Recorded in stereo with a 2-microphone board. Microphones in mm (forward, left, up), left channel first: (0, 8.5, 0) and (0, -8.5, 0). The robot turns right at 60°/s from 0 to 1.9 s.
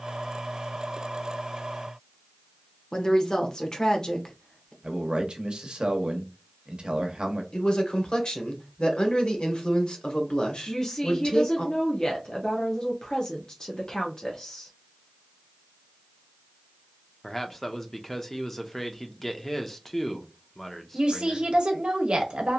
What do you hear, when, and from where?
2.9 s a woman speaking: 40° left (ahead or behind), 0.8 m
4.8 s a man speaking: 65° right (ahead or behind), 0.8 m
7.5 s a man speaking: 65° left (ahead or behind), 1.0 m
10.7 s a woman speaking: 45° left (ahead or behind), 0.6 m
17.2 s a man speaking: 15° left (ahead or behind), 0.5 m
20.9 s a woman speaking: 85° right, 0.8 m